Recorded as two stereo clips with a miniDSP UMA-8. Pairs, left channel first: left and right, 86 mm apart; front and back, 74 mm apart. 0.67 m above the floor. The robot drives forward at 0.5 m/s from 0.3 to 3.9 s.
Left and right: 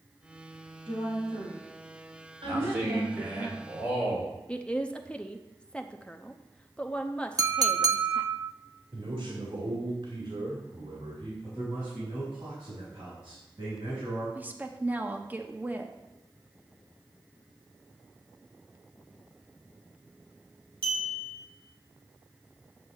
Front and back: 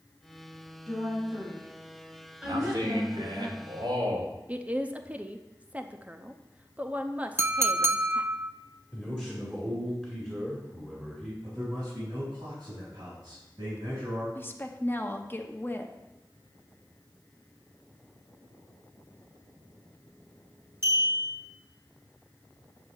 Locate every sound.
0.9 s a woman speaking: 95° right, 4 m; by 3.4 s 115° right, 4 m
2.4 s a man speaking: 150° right, 2 m; by 4.4 s 160° right, 3 m
4.5 s a woman speaking: 145° left, 0.7 m
7.4 s a clink: 130° right, 0.6 m
8.9 s a man speaking: 95° right, 2 m
11.4 s a man speaking: 135° right, 5 m
14.3 s a woman speaking: 35° right, 0.8 m
20.8 s a clink: 125° right, 3 m